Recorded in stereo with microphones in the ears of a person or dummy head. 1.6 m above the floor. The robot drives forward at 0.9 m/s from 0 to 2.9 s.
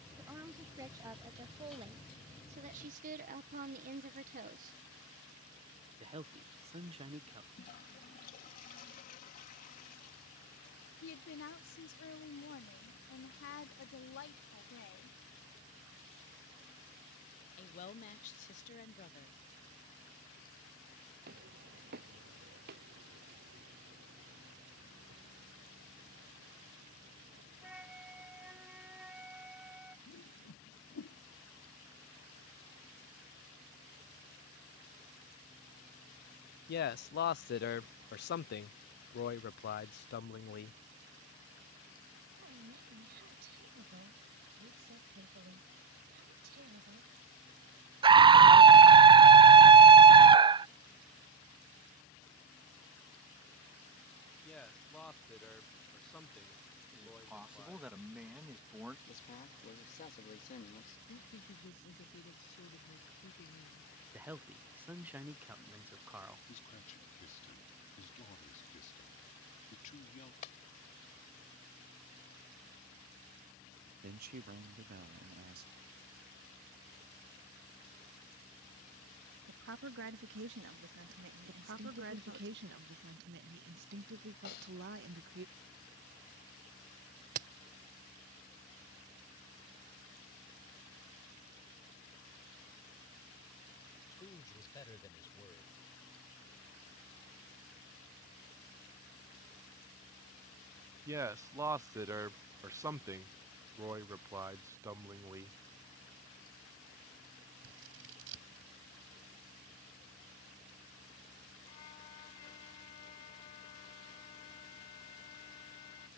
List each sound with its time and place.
0.2 s a woman speaking: 15° right (ahead or behind); by 4.8 s 45° right (ahead or behind)
6.0 s a man speaking: 35° right (ahead or behind)
7.6 s a toilet flushing: 40° left (ahead or behind)
11.0 s a woman speaking: 60° left (ahead or behind)
17.6 s a woman speaking: 45° left (ahead or behind)
21.3 s footsteps: 55° right (ahead or behind); by 28.6 s 75° right (ahead or behind)
27.6 s a flute: 10° right (ahead or behind)
30.1 s a whoosh: 75° left (ahead or behind)
36.7 s a man speaking: 50° left (ahead or behind)
42.4 s a woman speaking: 60° right (ahead or behind)
48.0 s a scream: 30° right (ahead or behind)
54.4 s a man speaking: 5° left (ahead or behind)
56.9 s a man speaking: 10° right (ahead or behind)
59.1 s a man speaking: 45° left (ahead or behind)
61.1 s a woman speaking: 70° left (ahead or behind)
64.1 s a man speaking: 10° right (ahead or behind)
66.5 s a man speaking: 45° left (ahead or behind)
70.4 s breaking glass: 30° left (ahead or behind)
74.0 s a man speaking: 50° right (ahead or behind)
79.5 s a woman speaking: 70° right (ahead or behind)
81.5 s a woman speaking: 65° right (ahead or behind)
84.5 s a snare drum: 60° left (ahead or behind)
87.3 s a crack: 50° right (ahead or behind)
94.1 s a man speaking: 20° left (ahead or behind)
101.1 s a man speaking: 20° right (ahead or behind)
107.6 s scissors: 75° right (ahead or behind)
111.6 s a violin: 25° left (ahead or behind)